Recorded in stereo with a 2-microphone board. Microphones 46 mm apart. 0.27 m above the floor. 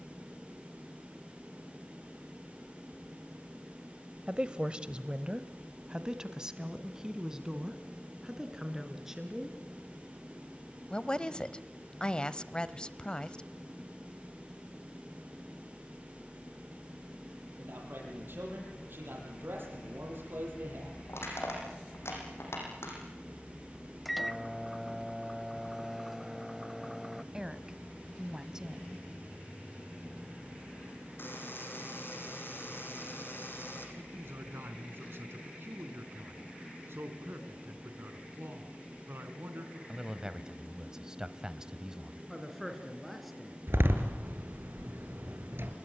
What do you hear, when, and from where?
4.3 s a woman speaking: 20° right (ahead or behind), 0.9 m; by 9.6 s 10° right (ahead or behind), 3.5 m
10.9 s a woman speaking: 25° left (ahead or behind), 1.1 m
17.6 s a man speaking: 55° right (ahead or behind), 9.5 m
21.1 s crushing: 70° left (ahead or behind), 8 m
24.1 s a microwave: centre (ahead or behind), 0.8 m
27.3 s a woman speaking: 15° right (ahead or behind), 1.4 m
31.2 s a buzzer: 55° left (ahead or behind), 5 m
34.0 s a man speaking: 60° right (ahead or behind), 3.5 m
39.9 s a man speaking: 15° right (ahead or behind), 1.3 m
42.3 s a man speaking: centre (ahead or behind), 4 m
43.7 s a door slam: 60° right (ahead or behind), 3 m